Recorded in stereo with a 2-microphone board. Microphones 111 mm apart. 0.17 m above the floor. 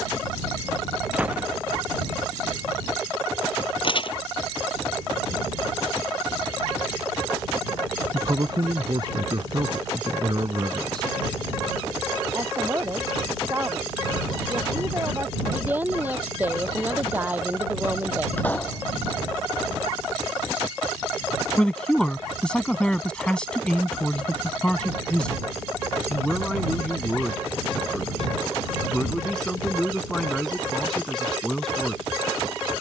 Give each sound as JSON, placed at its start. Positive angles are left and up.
{"t": 1.1, "sound": "a gunshot", "side_deg": -10}
{"t": 3.8, "sound": "crumpling", "side_deg": 50}
{"t": 8.1, "sound": "a man speaking", "side_deg": -40}
{"t": 12.3, "sound": "a woman speaking", "side_deg": -25}
{"t": 15.4, "sound": "a woman speaking", "side_deg": -15}
{"t": 18.4, "sound": "a pop", "side_deg": 15}
{"t": 21.6, "sound": "a man speaking", "side_deg": 10}
{"t": 26.1, "sound": "a man speaking", "side_deg": 5}